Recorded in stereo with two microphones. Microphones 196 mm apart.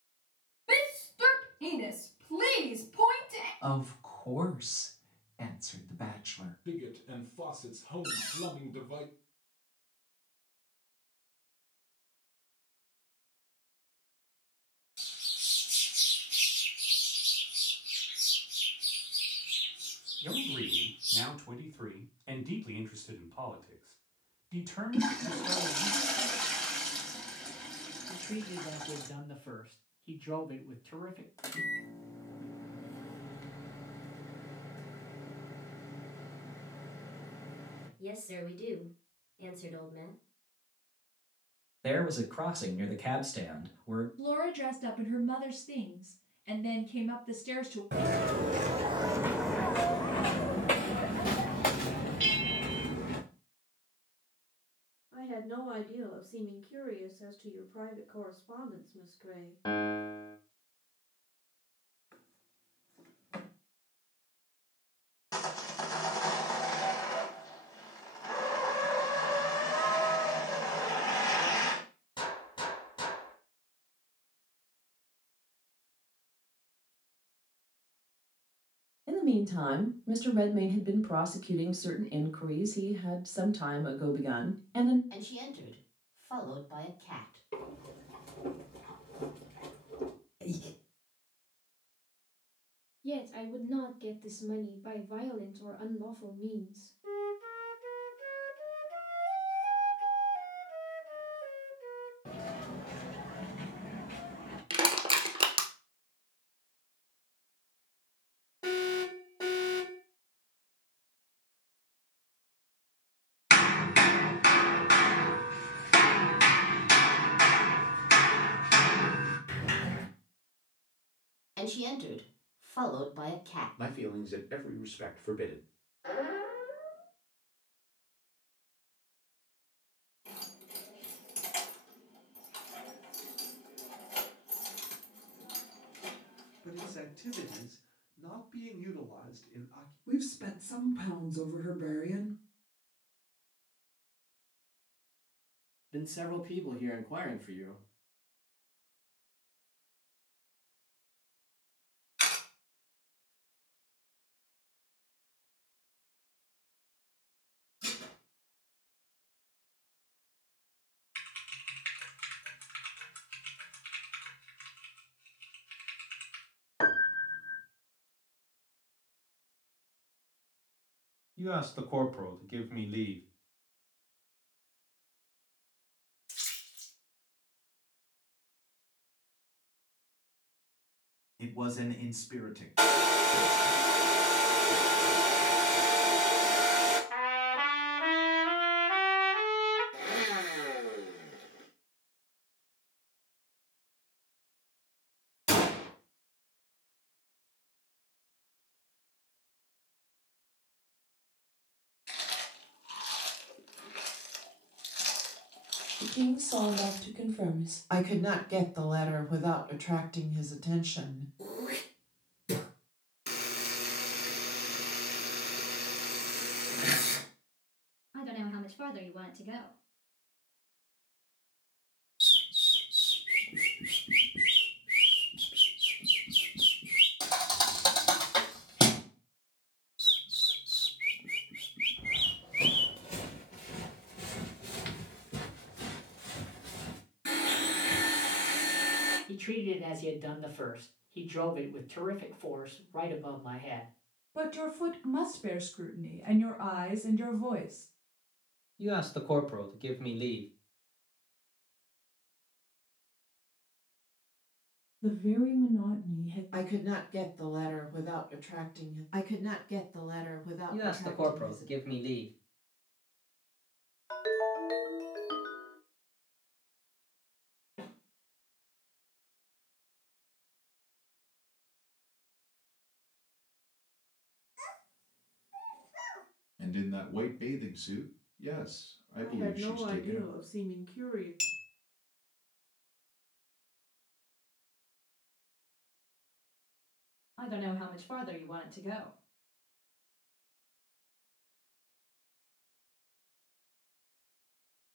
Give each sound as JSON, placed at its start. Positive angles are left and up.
{"t": 0.7, "sound": "a shout", "side_deg": 25, "distance_m": 1.7}
{"t": 3.6, "sound": "a woman speaking", "side_deg": 15, "distance_m": 1.5}
{"t": 6.7, "sound": "a man speaking", "side_deg": 50, "distance_m": 3.0}
{"t": 8.0, "sound": "a cupboard door", "side_deg": 45, "distance_m": 1.1}
{"t": 15.0, "sound": "a bird", "side_deg": 65, "distance_m": 1.4}
{"t": 20.2, "sound": "a man speaking", "side_deg": -15, "distance_m": 1.4}
{"t": 24.9, "sound": "a toilet flushing", "side_deg": 5, "distance_m": 0.8}
{"t": 28.1, "sound": "a man speaking", "side_deg": 25, "distance_m": 1.5}
{"t": 31.4, "sound": "a microwave", "side_deg": 15, "distance_m": 0.7}
{"t": 38.0, "sound": "a woman speaking", "side_deg": 55, "distance_m": 2.0}
{"t": 41.8, "sound": "a man speaking", "side_deg": 0, "distance_m": 1.5}
{"t": 44.2, "sound": "a woman speaking", "side_deg": 50, "distance_m": 2.5}
{"t": 47.9, "sound": "footsteps", "side_deg": -60, "distance_m": 0.9}
{"t": 52.2, "sound": "a bell", "side_deg": -80, "distance_m": 0.5}
{"t": 55.1, "sound": "a woman speaking", "side_deg": 45, "distance_m": 1.7}
{"t": 59.6, "sound": "a piano", "side_deg": 25, "distance_m": 0.5}
{"t": 62.1, "sound": "a drawer", "side_deg": 15, "distance_m": 1.0}
{"t": 65.3, "sound": "sawing", "side_deg": 20, "distance_m": 0.7}
{"t": 72.2, "sound": "a gunshot", "side_deg": 25, "distance_m": 1.6}
{"t": 79.1, "sound": "a woman speaking", "side_deg": -20, "distance_m": 1.0}
{"t": 85.1, "sound": "a woman speaking", "side_deg": 15, "distance_m": 2.0}
{"t": 87.5, "sound": "breathing", "side_deg": 60, "distance_m": 2.0}
{"t": 90.4, "sound": "breathing", "side_deg": 35, "distance_m": 1.1}
{"t": 93.0, "sound": "a woman speaking", "side_deg": 65, "distance_m": 2.0}
{"t": 97.0, "sound": "a flute", "side_deg": -40, "distance_m": 0.7}
{"t": 102.2, "sound": "footsteps", "side_deg": 45, "distance_m": 1.2}
{"t": 104.7, "sound": "crushing", "side_deg": -30, "distance_m": 0.7}
{"t": 108.6, "sound": "an alarm", "side_deg": 20, "distance_m": 2.0}
{"t": 113.5, "sound": "hammering", "side_deg": 60, "distance_m": 1.1}
{"t": 119.5, "sound": "a sliding door", "side_deg": 15, "distance_m": 1.3}
{"t": 121.6, "sound": "a woman speaking", "side_deg": 40, "distance_m": 1.8}
{"t": 123.8, "sound": "a man speaking", "side_deg": 65, "distance_m": 2.5}
{"t": 126.0, "sound": "a squeak", "side_deg": 65, "distance_m": 0.8}
{"t": 130.2, "sound": "keys jangling", "side_deg": 35, "distance_m": 1.6}
{"t": 136.6, "sound": "a man speaking", "side_deg": 65, "distance_m": 2.5}
{"t": 140.1, "sound": "a woman speaking", "side_deg": 55, "distance_m": 2.5}
{"t": 145.9, "sound": "a man speaking", "side_deg": 45, "distance_m": 1.5}
{"t": 152.2, "sound": "a camera shutter", "side_deg": 60, "distance_m": 1.1}
{"t": 157.8, "sound": "dishes clattering", "side_deg": 55, "distance_m": 2.0}
{"t": 161.2, "sound": "typing on a keyboard", "side_deg": 10, "distance_m": 1.5}
{"t": 166.8, "sound": "a piano", "side_deg": 25, "distance_m": 0.6}
{"t": 171.4, "sound": "a man speaking", "side_deg": -15, "distance_m": 0.9}
{"t": 176.3, "sound": "a splash", "side_deg": 75, "distance_m": 1.9}
{"t": 181.4, "sound": "a man speaking", "side_deg": 15, "distance_m": 1.8}
{"t": 182.8, "sound": "a hair dryer", "side_deg": -35, "distance_m": 0.7}
{"t": 187.1, "sound": "a trumpet", "side_deg": 0, "distance_m": 2.0}
{"t": 189.9, "sound": "a blender", "side_deg": 80, "distance_m": 1.4}
{"t": 195.5, "sound": "a gunshot", "side_deg": 40, "distance_m": 1.7}
{"t": 202.1, "sound": "chewing", "side_deg": 60, "distance_m": 0.7}
{"t": 206.0, "sound": "a woman speaking", "side_deg": -20, "distance_m": 1.3}
{"t": 207.9, "sound": "a woman speaking", "side_deg": -15, "distance_m": 1.2}
{"t": 211.4, "sound": "throat clearing", "side_deg": 65, "distance_m": 3.0}
{"t": 213.3, "sound": "a buzzer", "side_deg": 55, "distance_m": 0.7}
{"t": 218.1, "sound": "a woman speaking", "side_deg": 55, "distance_m": 2.5}
{"t": 222.2, "sound": "a bird", "side_deg": 25, "distance_m": 1.4}
{"t": 227.2, "sound": "a thud", "side_deg": 25, "distance_m": 1.4}
{"t": 230.0, "sound": "a bird", "side_deg": 5, "distance_m": 0.6}
{"t": 232.0, "sound": "running footsteps", "side_deg": 10, "distance_m": 1.4}
{"t": 237.2, "sound": "a blender", "side_deg": 60, "distance_m": 3.0}
{"t": 239.3, "sound": "a man speaking", "side_deg": 40, "distance_m": 1.8}
{"t": 244.3, "sound": "a woman speaking", "side_deg": -15, "distance_m": 1.1}
{"t": 248.8, "sound": "a man speaking", "side_deg": 25, "distance_m": 1.2}
{"t": 255.0, "sound": "a woman speaking", "side_deg": 30, "distance_m": 1.2}
{"t": 256.5, "sound": "a woman speaking", "side_deg": 55, "distance_m": 1.6}
{"t": 259.1, "sound": "a woman speaking", "side_deg": 50, "distance_m": 2.5}
{"t": 260.7, "sound": "a man speaking", "side_deg": 55, "distance_m": 2.0}
{"t": 264.1, "sound": "a ringtone", "side_deg": 20, "distance_m": 0.6}
{"t": 267.8, "sound": "a snare drum", "side_deg": 40, "distance_m": 1.7}
{"t": 274.6, "sound": "a child speaking", "side_deg": 55, "distance_m": 2.0}
{"t": 276.6, "sound": "a man speaking", "side_deg": 35, "distance_m": 2.5}
{"t": 279.2, "sound": "a woman speaking", "side_deg": 55, "distance_m": 2.5}
{"t": 281.4, "sound": "a clink", "side_deg": -5, "distance_m": 0.6}
{"t": 287.4, "sound": "a woman speaking", "side_deg": 30, "distance_m": 1.5}